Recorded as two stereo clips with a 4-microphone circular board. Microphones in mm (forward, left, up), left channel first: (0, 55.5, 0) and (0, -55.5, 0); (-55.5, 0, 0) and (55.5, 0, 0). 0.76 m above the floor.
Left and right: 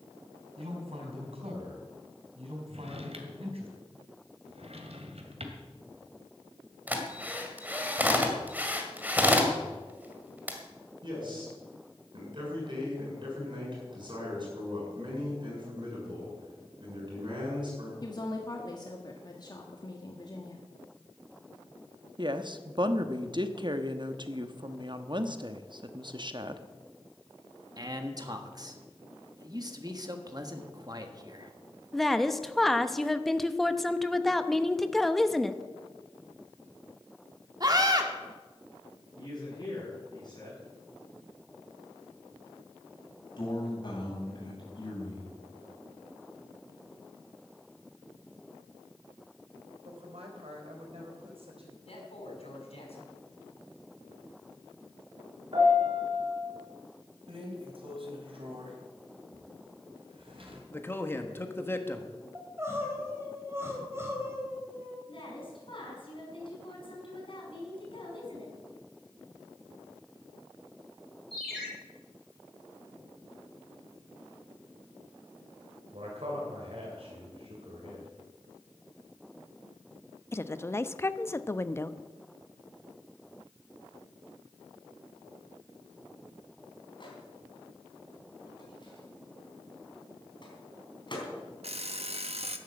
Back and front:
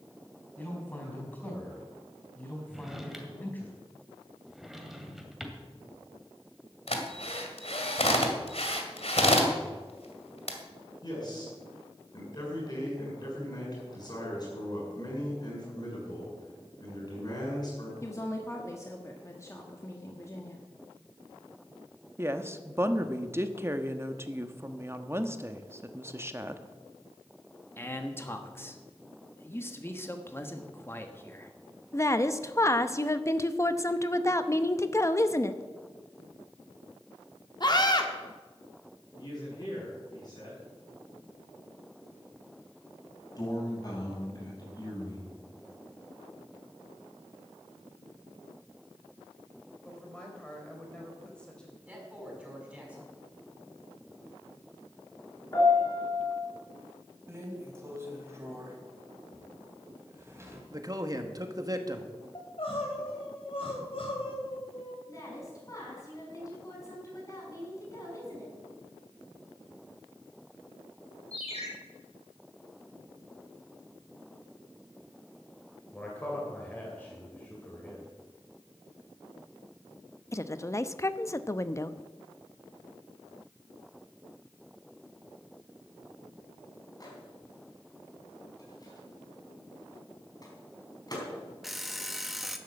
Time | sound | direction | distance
0.6 | a man speaking | 105° right | 4.5 m
2.7 | a drawer | 90° right | 1.9 m
6.9 | a drill | 165° right | 1.9 m
11.0 | a man speaking | 135° right | 7.5 m
18.0 | a woman speaking | 125° left | 1.5 m
22.2 | a woman speaking | 60° right | 1.0 m
27.8 | a man speaking | 120° right | 1.4 m
31.9 | a woman speaking | 175° left | 0.7 m
37.6 | a scream | 140° right | 1.6 m
39.1 | a man speaking | 135° left | 6.5 m
43.4 | a man speaking | 130° left | 6 m
49.8 | a woman speaking | 100° right | 4.5 m
51.9 | a man speaking | 80° left | 6 m
55.5 | a piano | 125° right | 5 m
57.3 | a drawer | 65° right | 3 m
60.7 | a man speaking | 30° left | 1.4 m
62.4 | crying | 155° right | 3 m
65.1 | a woman speaking | 120° left | 6 m
71.3 | a ringtone | 175° left | 8 m
75.9 | a man speaking | 105° right | 3 m
80.3 | a woman speaking | 140° left | 0.6 m
87.0 | a microwave | 130° left | 4.5 m
91.6 | an alarm clock | 90° right | 1.0 m